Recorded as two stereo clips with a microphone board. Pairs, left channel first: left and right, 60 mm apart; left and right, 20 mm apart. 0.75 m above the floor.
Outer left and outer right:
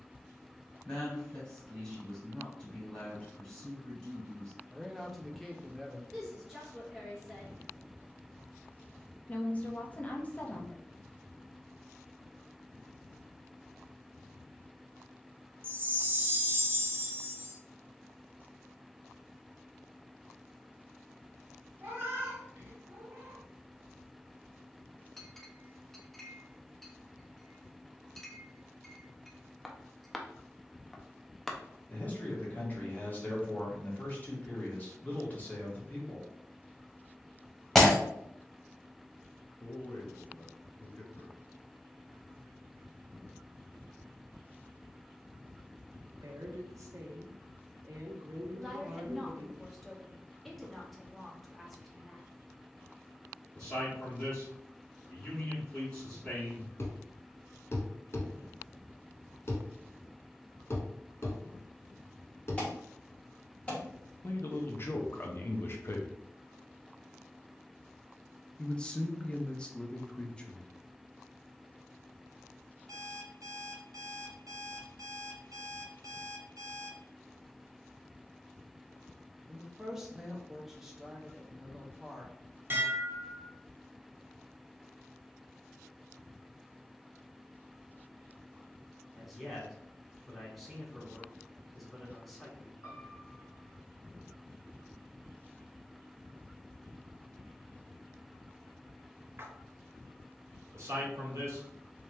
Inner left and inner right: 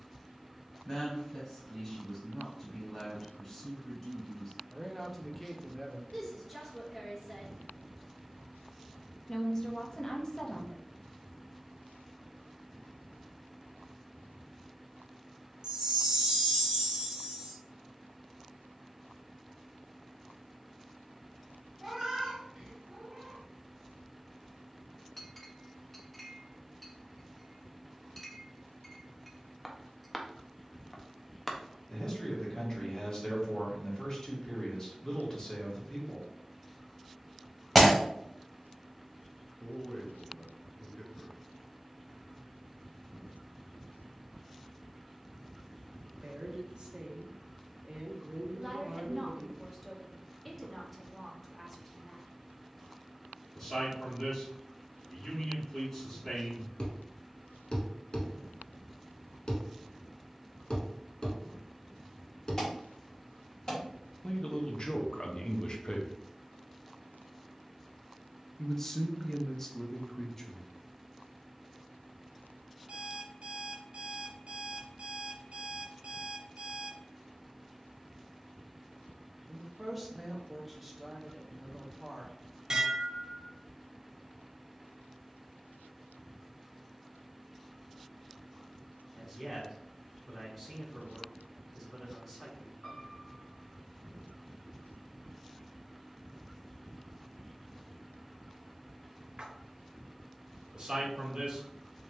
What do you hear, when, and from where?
0.8 s a woman speaking: 15° left (ahead or behind), 2 m
4.7 s a man speaking: centre (ahead or behind), 0.6 m
6.1 s a woman speaking: 5° right (ahead or behind), 0.9 m
9.3 s a woman speaking: 25° left (ahead or behind), 0.8 m
15.6 s a chime: 35° right (ahead or behind), 0.6 m
21.8 s a cat meowing: 35° right (ahead or behind), 1.3 m
25.2 s a clink: 5° left (ahead or behind), 0.6 m
31.9 s a man speaking: 30° left (ahead or behind), 1.5 m
37.8 s breaking glass: 5° left (ahead or behind), 1.1 m
39.6 s a man speaking: 45° left (ahead or behind), 0.8 m
46.1 s a woman speaking: 60° right (ahead or behind), 1.2 m
48.5 s a woman speaking: centre (ahead or behind), 1.0 m
53.5 s a man speaking: 10° left (ahead or behind), 1.9 m
56.8 s a thud: 45° left (ahead or behind), 0.9 m
62.6 s an alarm: 20° left (ahead or behind), 2 m
64.2 s a man speaking: 40° left (ahead or behind), 0.7 m
68.6 s a man speaking: 15° left (ahead or behind), 0.6 m
72.9 s an alarm clock: 70° right (ahead or behind), 1.5 m
79.5 s a woman speaking: 5° right (ahead or behind), 0.9 m
82.7 s dishes clattering: 35° right (ahead or behind), 0.9 m
89.2 s a man speaking: 5° left (ahead or behind), 2 m
92.8 s a piano: 65° left (ahead or behind), 2 m
99.4 s a splash: 40° right (ahead or behind), 0.6 m
100.7 s a man speaking: 50° right (ahead or behind), 1.5 m